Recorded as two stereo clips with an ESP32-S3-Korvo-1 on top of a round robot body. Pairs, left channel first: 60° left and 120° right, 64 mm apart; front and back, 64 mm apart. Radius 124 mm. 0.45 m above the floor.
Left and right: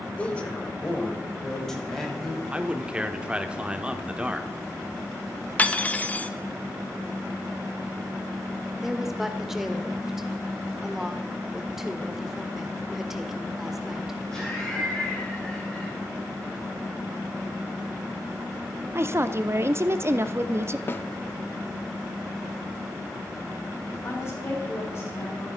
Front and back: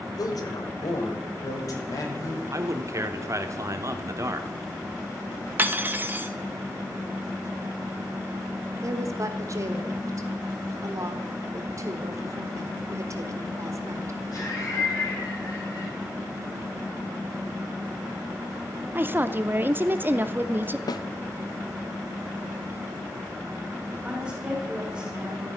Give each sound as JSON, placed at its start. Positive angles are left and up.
{"t": 0.2, "sound": "a man speaking", "azimuth_deg": -10, "distance_m": 2.5}
{"t": 2.5, "sound": "a man speaking", "azimuth_deg": 170, "distance_m": 1.7}
{"t": 5.6, "sound": "cutlery clinking", "azimuth_deg": 125, "distance_m": 1.0}
{"t": 8.8, "sound": "a woman speaking", "azimuth_deg": 155, "distance_m": 1.8}
{"t": 14.3, "sound": "laughter", "azimuth_deg": -20, "distance_m": 9.5}
{"t": 18.9, "sound": "a woman speaking", "azimuth_deg": -140, "distance_m": 0.9}
{"t": 20.9, "sound": "a snare drum", "azimuth_deg": 5, "distance_m": 0.7}
{"t": 24.0, "sound": "a woman speaking", "azimuth_deg": 105, "distance_m": 4.5}